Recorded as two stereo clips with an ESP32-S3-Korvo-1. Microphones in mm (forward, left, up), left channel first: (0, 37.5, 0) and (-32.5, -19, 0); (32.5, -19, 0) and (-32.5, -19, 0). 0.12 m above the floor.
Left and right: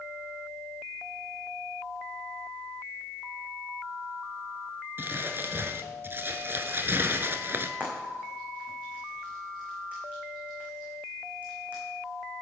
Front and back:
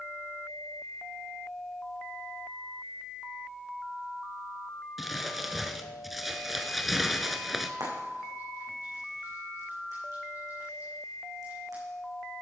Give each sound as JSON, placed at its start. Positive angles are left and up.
{"t": 5.0, "sound": "crumpling", "azimuth_deg": -95, "distance_m": 1.0}
{"t": 7.8, "sound": "frying", "azimuth_deg": 175, "distance_m": 5.5}